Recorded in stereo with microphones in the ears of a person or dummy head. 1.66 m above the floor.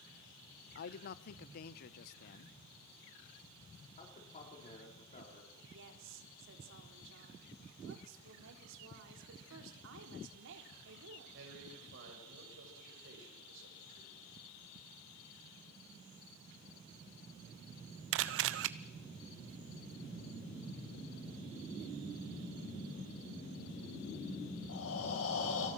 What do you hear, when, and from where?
0.8 s a man speaking: 50° left (ahead or behind), 1.0 m
4.0 s a man speaking: 40° left (ahead or behind), 5 m
5.7 s a woman speaking: 70° right (ahead or behind), 4 m
11.3 s a man speaking: 70° right (ahead or behind), 8 m
18.1 s a camera shutter: 65° right (ahead or behind), 0.8 m
24.7 s breathing: 80° left, 6 m